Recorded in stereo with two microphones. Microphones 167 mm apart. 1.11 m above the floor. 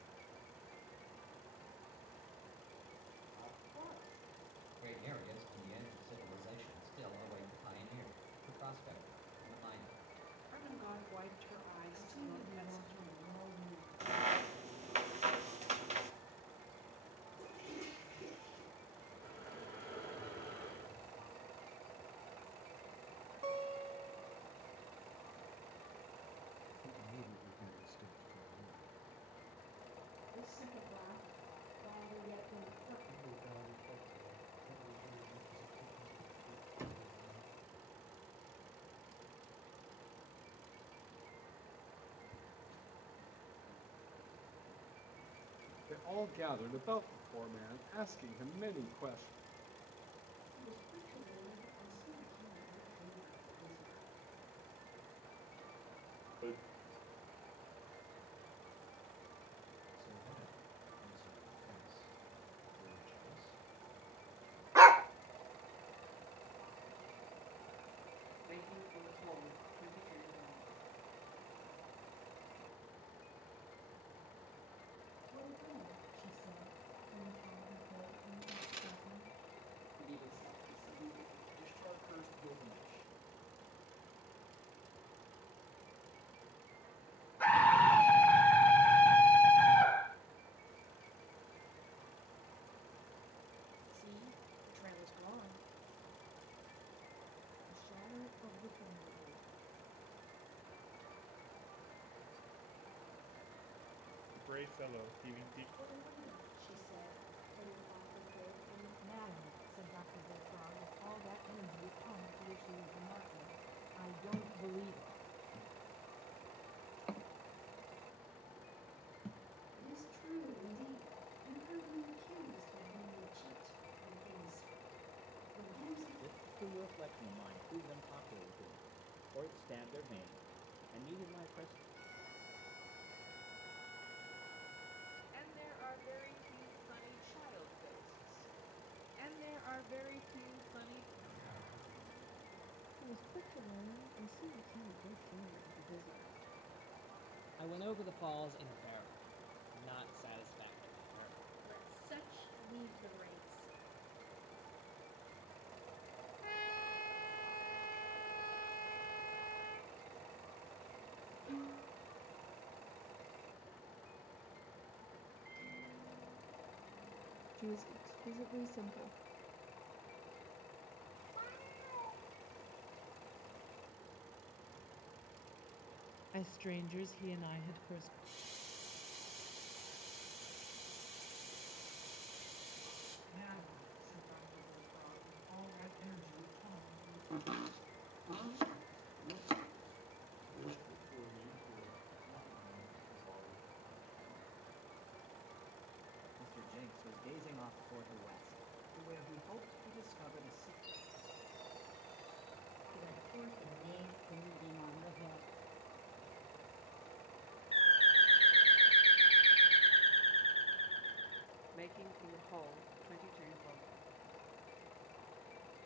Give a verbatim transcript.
Great areas on the edge of civilization still await the pioneer, the prospector, and the miner. Ermengarde wiped her eyes to look at Saturnia. This second laugh, louder yet more perfectly done. They all gathered about the poor man, asking him many questions. He was quick to learn and seemed keen to gain wisdom. But so what? Answered the prince. You were jealous? Thank you for the forward twenty-two dollars. What a girl, she said, from the top of her English balcony. Liebe sagte sie, Ishtar cursed Gilgamesh. See, the trail is gone. The shadow of the thunderbolt. The brave fellow, heaving deep. What a wonder, she said, putting off her coat and madam, said Doctor Bullfrog with all that energy of tone for which he was remarkable. I don't believe it. It is true, indeed. You heard me accused of being a cheat when things when things through your reflection of mine prove them popular with you, or it stab their vein, and needed my presence. And there are very few funny child ghosts. And there are very few funny. He was quick to learn and seemed to take good care of the visitors. I went over the falls in a barrel. Not satisfactory to her. Let such leave the race. She was exquisitely simple. As strangers, he and I had first. Madam, said Doctor Bullfrog with all that energy of tone. Mister Jinx was gazing off toward the west, to where he hoped to discover the secret. He went forth and made the meeting on the hill. Making King Hall twenty-two dollars.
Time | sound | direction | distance
3.3 | a woman speaking | 45° right (ahead or behind) | 3.5 m
4.8 | a man speaking | 40° right (ahead or behind) | 7 m
10.5 | a woman speaking | 40° right (ahead or behind) | 4 m
11.9 | a woman speaking | 85° right | 7.5 m
14.0 | a crack | 45° right (ahead or behind) | 1.1 m
17.4 | a toilet flushing | 40° right (ahead or behind) | 9.5 m
19.0 | breathing | 80° right | 7.5 m
23.4 | a guitar | 40° right (ahead or behind) | 1.7 m
26.8 | a man speaking | 70° left (ahead or behind) | 1.3 m
30.3 | a woman speaking | 85° right | 6 m
33.1 | a man speaking | 75° right (ahead or behind) | 3.5 m
36.8 | a door slam | 15° right (ahead or behind) | 1.6 m
42.2 | footsteps | 70° right (ahead or behind) | 3 m
45.9 | a man speaking | 15° right (ahead or behind) | 1.6 m
50.6 | a woman speaking | 70° right (ahead or behind) | 9 m
56.4 | hammering | 30° right (ahead or behind) | 3.5 m
60.0 | a man speaking | 55° right (ahead or behind) | 7.5 m
64.8 | a dog barking | 20° right (ahead or behind) | 0.8 m
68.5 | a woman speaking | 85° right | 8.5 m
75.3 | a woman speaking | 70° right (ahead or behind) | 8.5 m
78.4 | a pop | 30° right (ahead or behind) | 5 m
80.0 | a man speaking | 75° right (ahead or behind) | 2.5 m
81.6 | a man speaking | 65° right (ahead or behind) | 5 m
87.4 | a scream | 10° left (ahead or behind) | 0.6 m
93.9 | a woman speaking | 80° right | 1.5 m
97.7 | a woman speaking | 10° right (ahead or behind) | 1.5 m
104.3 | a man speaking | 65° right (ahead or behind) | 1.2 m
105.8 | a woman speaking | 50° right (ahead or behind) | 8 m
109.0 | a woman speaking | 10° right (ahead or behind) | 1.4 m
114.3 | a thud | 5° left (ahead or behind) | 0.9 m
119.8 | a woman speaking | 70° right (ahead or behind) | 9.5 m
126.2 | a man speaking | 5° right (ahead or behind) | 1.0 m
131.9 | a violin | 80° right | 3 m
135.3 | a woman speaking | 15° left (ahead or behind) | 2 m
139.2 | a woman speaking | 20° right (ahead or behind) | 1.9 m
141.1 | a whoosh | 75° right (ahead or behind) | 8.5 m
143.0 | a woman speaking | 55° left (ahead or behind) | 1.0 m
147.6 | a man speaking | 35° left (ahead or behind) | 0.6 m
151.7 | a woman speaking | 60° right (ahead or behind) | 2 m
156.4 | a trumpet | 60° left (ahead or behind) | 0.8 m
161.5 | a snare drum | 65° right (ahead or behind) | 8.5 m
165.4 | a microwave | 70° left (ahead or behind) | 1.3 m
167.6 | a woman speaking | 15° left (ahead or behind) | 1.4 m
171.3 | a cat meowing | 40° left (ahead or behind) | 1.5 m
176.3 | a woman speaking | 55° left (ahead or behind) | 0.6 m
178.2 | a running tap | 40° right (ahead or behind) | 3 m
183.3 | a woman speaking | 70° right (ahead or behind) | 8.5 m
187.3 | chopping | 35° right (ahead or behind) | 1.6 m
190.9 | a man speaking | 45° right (ahead or behind) | 5.5 m
196.4 | a man speaking | 5° right (ahead or behind) | 1.7 m
200.8 | a chime | 25° right (ahead or behind) | 4.5 m
202.9 | a woman speaking | 50° right (ahead or behind) | 4 m
204.3 | a woman speaking | 35° left (ahead or behind) | 0.6 m
207.7 | a bird | 35° left (ahead or behind) | 0.6 m
211.7 | a woman speaking | 10° left (ahead or behind) | 1.0 m